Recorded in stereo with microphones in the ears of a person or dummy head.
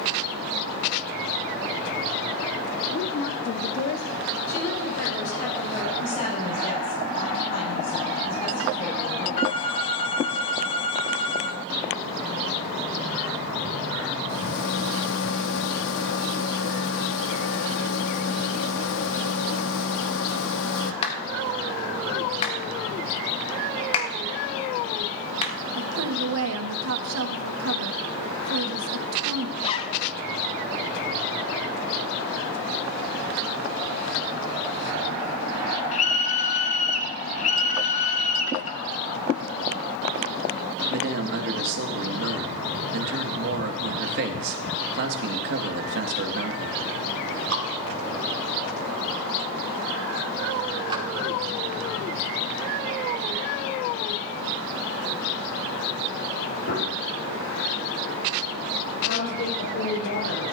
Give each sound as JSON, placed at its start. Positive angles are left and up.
{"t": 2.9, "sound": "a woman speaking", "side_deg": 55, "distance_m": 0.7}
{"t": 4.5, "sound": "a woman speaking", "side_deg": 50, "distance_m": 4.5}
{"t": 6.0, "sound": "a woman speaking", "side_deg": 40, "distance_m": 5.0}
{"t": 9.4, "sound": "a phone ringing", "side_deg": 30, "distance_m": 1.4}
{"t": 14.3, "sound": "a rattle", "side_deg": 70, "distance_m": 1.2}
{"t": 21.0, "sound": "a clap", "side_deg": 30, "distance_m": 1.5}
{"t": 25.8, "sound": "a woman speaking", "side_deg": -85, "distance_m": 1.2}
{"t": 29.6, "sound": "a zipper", "side_deg": 30, "distance_m": 0.7}
{"t": 35.9, "sound": "a scream", "side_deg": 35, "distance_m": 0.7}
{"t": 40.9, "sound": "a man speaking", "side_deg": -65, "distance_m": 1.6}
{"t": 47.5, "sound": "dripping", "side_deg": -80, "distance_m": 2.0}
{"t": 50.9, "sound": "a clap", "side_deg": -30, "distance_m": 2.5}
{"t": 56.7, "sound": "a gunshot", "side_deg": 65, "distance_m": 7.0}
{"t": 59.0, "sound": "a woman speaking", "side_deg": 80, "distance_m": 5.0}